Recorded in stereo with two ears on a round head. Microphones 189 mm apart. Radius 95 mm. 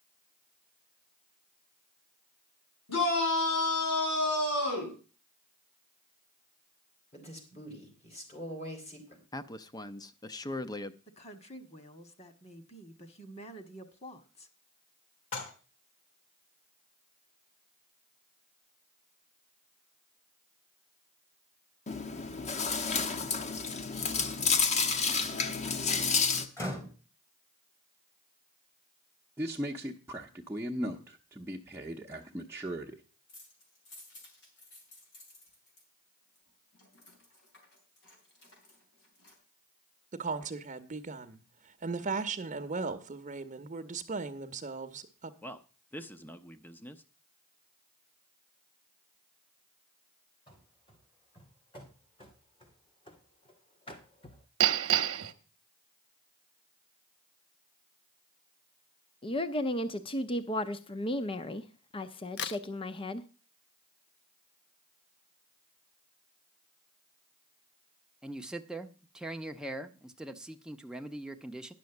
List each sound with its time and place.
2.9 s a shout: 85° left, 6.5 m
7.1 s a man speaking: 30° left (ahead or behind), 3.5 m
9.3 s a man speaking: 20° left (ahead or behind), 0.5 m
11.1 s a woman speaking: 30° left (ahead or behind), 1.4 m
15.3 s dishes clattering: 65° left (ahead or behind), 2.5 m
21.9 s chewing: 30° left (ahead or behind), 0.8 m
26.6 s a door slam: 15° left (ahead or behind), 2.5 m
29.4 s a man speaking: 10° right (ahead or behind), 0.8 m
33.3 s keys jangling: 55° left (ahead or behind), 4 m
40.1 s a woman speaking: 35° right (ahead or behind), 0.8 m
45.4 s a man speaking: 10° left (ahead or behind), 0.7 m
50.5 s running footsteps: 25° left (ahead or behind), 4 m
54.6 s hammering: 70° right (ahead or behind), 0.8 m
59.2 s a woman speaking: 25° left (ahead or behind), 0.6 m
62.4 s a crack: 55° left (ahead or behind), 0.6 m
68.2 s a man speaking: 5° right (ahead or behind), 0.7 m